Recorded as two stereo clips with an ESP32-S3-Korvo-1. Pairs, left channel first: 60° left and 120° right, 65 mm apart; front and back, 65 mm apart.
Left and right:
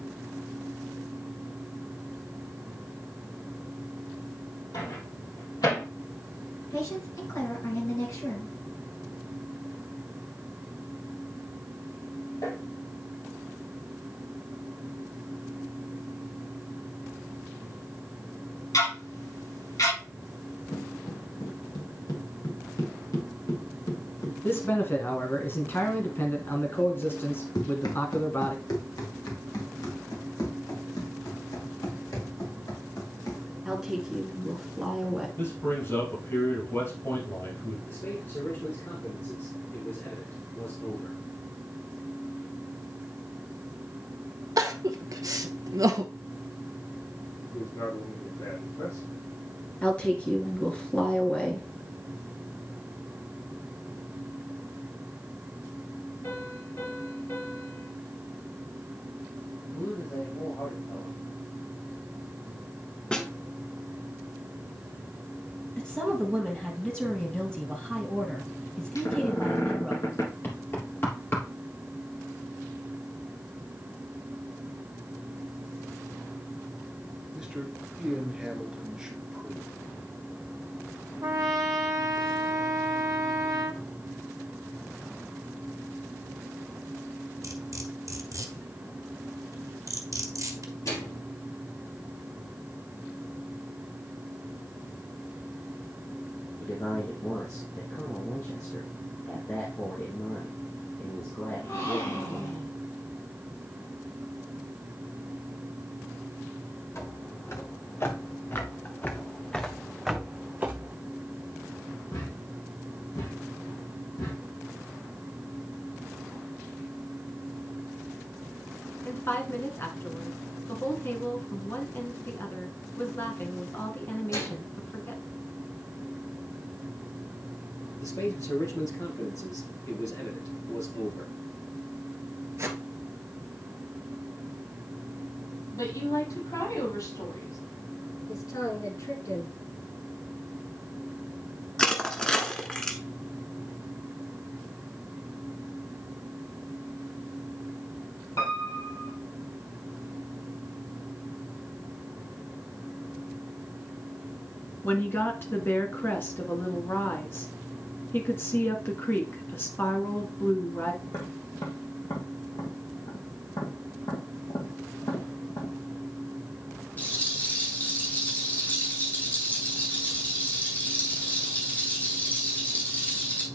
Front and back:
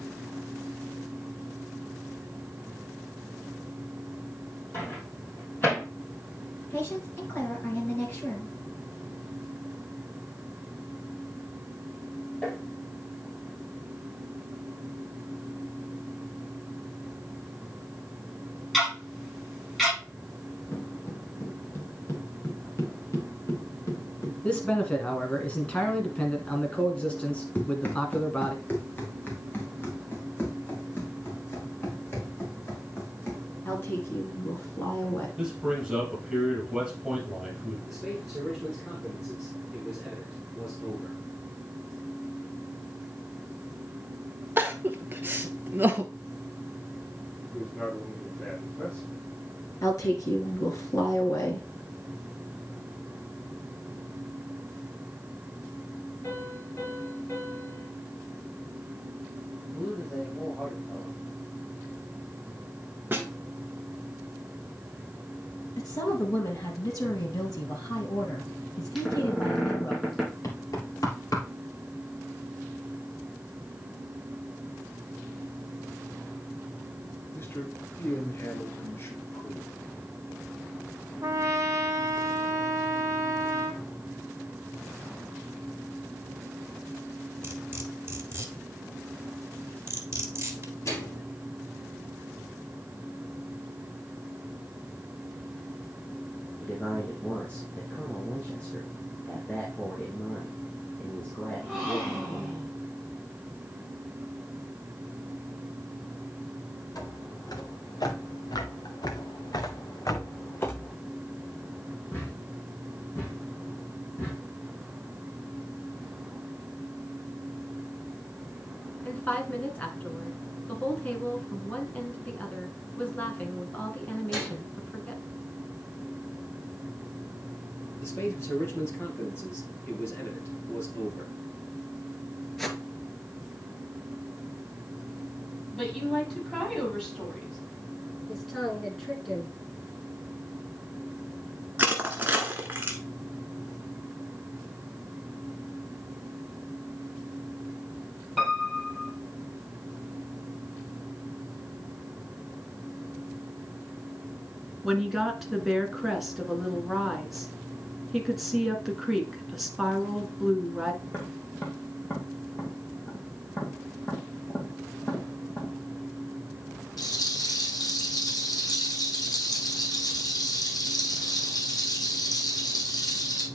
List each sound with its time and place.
4.7 s a microwave: 55° left, 4 m
6.7 s a woman speaking: 50° left, 3 m
12.4 s tapping: 75° left, 5.5 m
18.7 s ticking: 80° left, 5 m
20.7 s footsteps: 50° left, 1.1 m; by 24.3 s 45° left, 3.5 m
24.4 s a man speaking: 55° left, 1.4 m
27.6 s running footsteps: 60° left, 1.6 m; by 33.5 s 50° left, 5 m
33.6 s a woman speaking: 40° right, 2.0 m
35.4 s a man speaking: 90° left, 3 m
37.9 s a man speaking: 90° left, 2.5 m
44.6 s crying: 125° right, 0.7 m
47.4 s a man speaking: 60° left, 5.5 m
49.8 s a woman speaking: 10° right, 2.5 m
56.2 s a piano: 35° left, 2.5 m
59.7 s a man speaking: 85° left, 3.5 m
63.1 s a snare drum: 130° left, 1.2 m
65.8 s a woman speaking: 15° right, 2.5 m
69.0 s a squeak: 85° left, 4.5 m
70.4 s knocking: 15° left, 2.5 m
77.3 s a man speaking: 45° right, 2 m
81.2 s a trumpet: 145° right, 1.2 m
87.4 s cutlery clinking: 140° right, 1.5 m
90.8 s a microwave: 35° left, 3.5 m
96.6 s a man speaking: 60° left, 2.5 m
101.5 s a gasp: 80° left, 4 m
107.0 s footsteps: 20° left, 2 m; by 111.0 s 70° right, 0.8 m
112.1 s a thud: 55° left, 3.5 m
119.0 s a woman speaking: 50° left, 1.7 m
124.3 s a microwave: 75° left, 5 m
128.0 s a man speaking: 45° left, 3 m
132.6 s a whoosh: 85° right, 0.9 m
135.7 s a woman speaking: 80° left, 6 m
138.3 s a woman speaking: 80° left, 5.5 m
141.8 s crushing: 130° left, 1.2 m
148.4 s a piano: 85° left, 3.5 m
154.8 s a woman speaking: 90° left, 1.5 m
161.0 s tapping: 65° left, 1.9 m
167.0 s a rattle: 5° right, 2 m